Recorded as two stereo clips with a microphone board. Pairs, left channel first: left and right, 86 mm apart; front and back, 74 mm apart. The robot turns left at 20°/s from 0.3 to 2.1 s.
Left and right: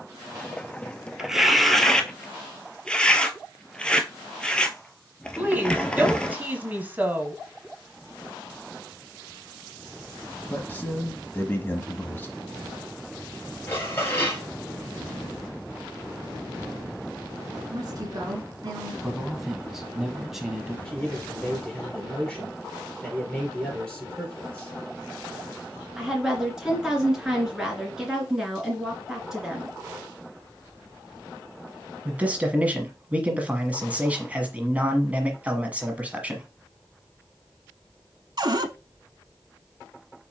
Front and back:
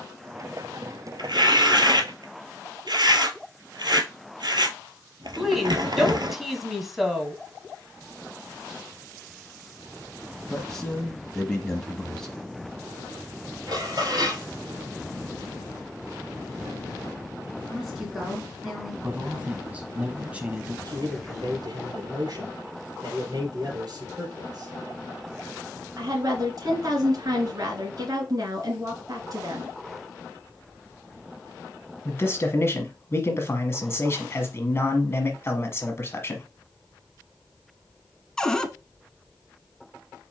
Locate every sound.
1.2 s tearing paper: 175° right, 0.8 m; by 6.4 s 170° left, 0.8 m
5.4 s a woman speaking: 100° right, 1.1 m
10.5 s a man speaking: 70° left, 1.1 m
13.7 s dishes clattering: 155° left, 2.5 m
17.7 s a woman speaking: 100° right, 2.5 m
19.0 s a man speaking: 165° right, 1.0 m
20.9 s a man speaking: 170° left, 3 m
26.0 s a woman speaking: 170° right, 3 m
32.0 s a man speaking: 30° right, 1.3 m
38.4 s a cupboard door: 80° right, 0.6 m